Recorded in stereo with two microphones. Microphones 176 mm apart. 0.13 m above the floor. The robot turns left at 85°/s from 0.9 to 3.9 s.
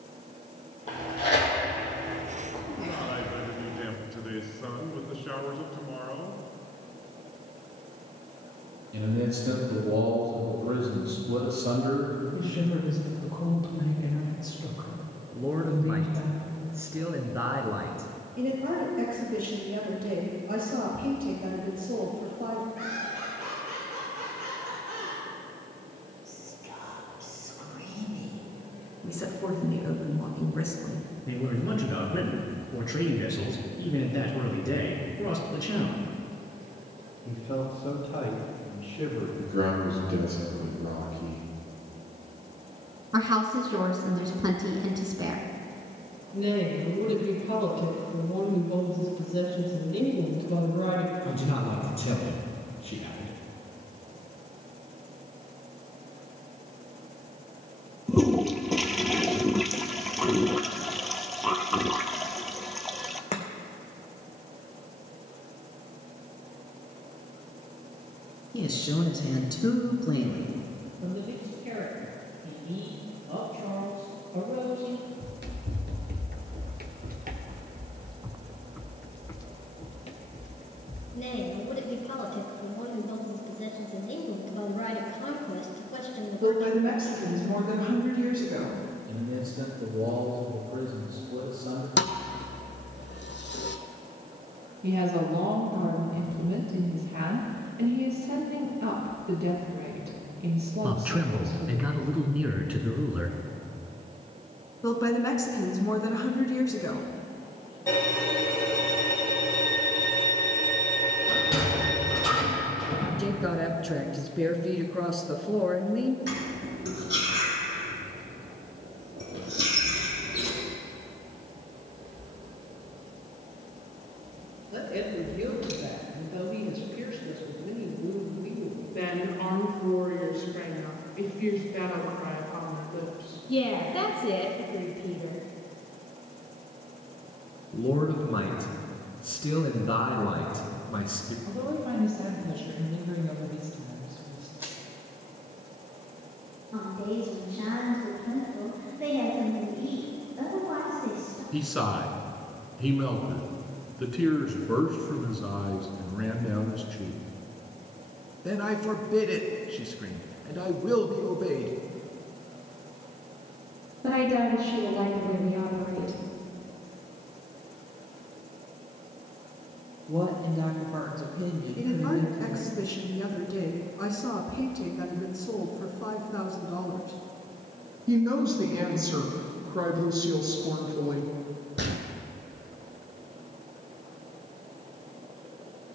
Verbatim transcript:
Highs are to be damp today's sun with the showers of tomorrow. In an instant, the walls of the prison split asunder. He shivered as if the cold night air had struck him. Lord of might, still in thy light. In an art exhibition the other day, I saw a painting that had been sold for five. Stop screaming. We set forth in the open, walking briskly. They learned much about Britain, or trading vessels, even at that early day, crossed the channel. He felt so tight and shivered. The ground was desolate and rocky. Our house is yours, and there's plenty and to spare. Nay, but would it be politic for one who holds his possessions in England to go right? I do not like to tell him, she added. He has shown his hand too plainly. The living character, indeed, of Charles, arose in. Nay, but would it be politic for one who holds his possessions in England to buy right of conquest to question the built by the Mexicans more than a hundred years ago? In an instant, the walls of the prison split asunder. He has a long garden implement in his hand, and he is sending up the death rate in slow. Bob trembled and got a little nearer to the ruler. Built by the Mexicans more than a hundred years ago. Jake got up, dragged his bare feet across the floor, and leaned. Let Edward yield to that, and though he has pierced us with many wounds, we will. Then an armed warrior sprang up, a fierce battle cry upon their lips. Yeah, that's it, agreed Peter. Lord of might, still in thy light, my spirit. Although I find a sad pleasure in lingering over these times. On days when shines were plentiful, they had something to eat. Otherwise, they stopped. He sighed. He melted. The tears burst from his eyes and ran down his cheek. Then I forbid it, she screamed, and I will be obeyed. But I doubt if she will like the way we operate. What, in Doctor Barton's opinion, in an art exhibition the other day, I saw a painting that had been sold for five thousand dollars. He knows the answer, cried Lucille scornfully.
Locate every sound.
0.9 s tearing paper: 35° left (ahead or behind), 3.5 m; by 3.3 s 60° right (ahead or behind), 3.5 m
2.7 s a man speaking: 105° left, 1.7 m; by 6.4 s straight ahead, 1.7 m
8.9 s a man speaking: 65° right (ahead or behind), 3 m
12.3 s a woman speaking: 20° left (ahead or behind), 2.5 m
15.3 s a man speaking: 15° right (ahead or behind), 1.4 m
18.4 s a woman speaking: 50° right (ahead or behind), 3 m
22.8 s laughter: 45° right (ahead or behind), 3 m
26.2 s whispering: 15° right (ahead or behind), 3 m
29.0 s a woman speaking: 15° left (ahead or behind), 1.9 m
31.3 s a man speaking: 20° left (ahead or behind), 2.5 m
37.2 s a man speaking: 35° left (ahead or behind), 3 m
39.4 s a man speaking: 60° right (ahead or behind), 4 m
43.1 s a woman speaking: 20° right (ahead or behind), 1.2 m
46.3 s a woman speaking: 55° left (ahead or behind), 4.5 m
51.2 s a man speaking: 35° left (ahead or behind), 2.0 m
58.1 s a toilet flushing: centre (ahead or behind), 0.6 m
63.3 s chopping: 35° left (ahead or behind), 1.2 m
68.5 s a man speaking: 25° left (ahead or behind), 1.4 m
71.0 s a man speaking: 40° right (ahead or behind), 2 m
75.2 s running footsteps: 70° right (ahead or behind), 2.5 m; by 81.0 s 50° left (ahead or behind), 2 m
81.1 s a woman speaking: 40° left (ahead or behind), 1.8 m
86.4 s a woman speaking: 50° right (ahead or behind), 4 m
89.1 s a man speaking: 55° right (ahead or behind), 2.5 m
92.0 s a thud: 85° left, 0.8 m
94.8 s a woman speaking: 65° right (ahead or behind), 2.5 m
100.8 s a man speaking: 10° right (ahead or behind), 1.2 m
104.8 s a woman speaking: 20° left (ahead or behind), 1.3 m
107.9 s a violin: 15° left (ahead or behind), 5 m
111.3 s a sliding door: centre (ahead or behind), 4.5 m
113.2 s a woman speaking: centre (ahead or behind), 1.2 m
116.3 s cutlery clinking: 75° right (ahead or behind), 3.5 m
119.8 s a squeak: 35° right (ahead or behind), 2.5 m
124.7 s a woman speaking: 55° right (ahead or behind), 3 m
128.9 s a woman speaking: 60° left (ahead or behind), 2.5 m
133.5 s a woman speaking: 30° left (ahead or behind), 1.1 m
137.7 s a man speaking: 30° left (ahead or behind), 1.4 m
141.4 s a woman speaking: 25° right (ahead or behind), 2 m
144.6 s crushing: 10° right (ahead or behind), 1.7 m
146.7 s a woman speaking: 15° right (ahead or behind), 3 m
151.5 s a man speaking: centre (ahead or behind), 1.6 m
158.4 s a man speaking: 5° right (ahead or behind), 1.2 m
164.0 s a woman speaking: 20° right (ahead or behind), 2.5 m
170.1 s a woman speaking: 20° right (ahead or behind), 2 m
171.8 s a woman speaking: 20° left (ahead or behind), 1.2 m
178.1 s a woman speaking: 20° right (ahead or behind), 1.6 m
181.8 s a gunshot: 75° right (ahead or behind), 1.0 m